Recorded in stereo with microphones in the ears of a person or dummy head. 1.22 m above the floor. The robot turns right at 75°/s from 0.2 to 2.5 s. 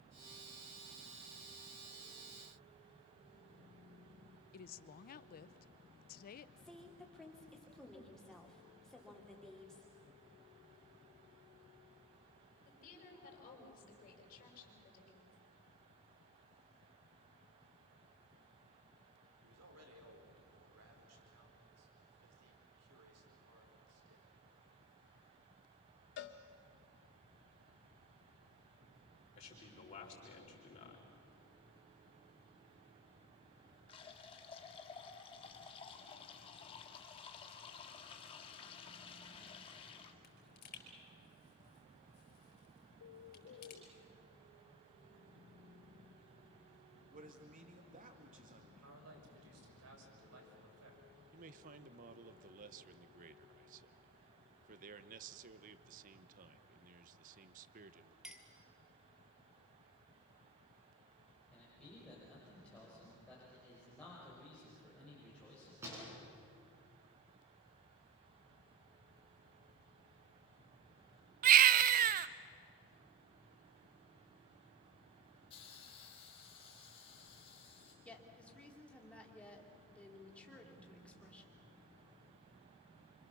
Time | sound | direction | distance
4.5 | a woman speaking | 45° left (ahead or behind) | 0.6 m
6.6 | a woman speaking | centre (ahead or behind) | 3 m
12.7 | a woman speaking | 45° left (ahead or behind) | 6.5 m
19.4 | a man speaking | 85° right | 5 m
26.2 | a cowbell | 60° left (ahead or behind) | 1.1 m
29.4 | a man speaking | 35° left (ahead or behind) | 5 m
33.9 | a running tap | 35° left (ahead or behind) | 1.8 m
40.2 | a pop | 45° left (ahead or behind) | 4.5 m
43.0 | a bird | 65° left (ahead or behind) | 1.1 m
47.1 | a man speaking | 40° right (ahead or behind) | 2.5 m
48.8 | a man speaking | 75° right (ahead or behind) | 5.5 m
51.3 | a man speaking | 45° right (ahead or behind) | 1.1 m
58.2 | a clink | centre (ahead or behind) | 1.3 m
61.5 | a man speaking | 10° left (ahead or behind) | 6.5 m
65.8 | a door slam | 15° right (ahead or behind) | 8.5 m
71.4 | a baby crying | 40° right (ahead or behind) | 0.7 m
75.5 | a hiss | 30° left (ahead or behind) | 4.5 m
78.0 | a woman speaking | 10° left (ahead or behind) | 3 m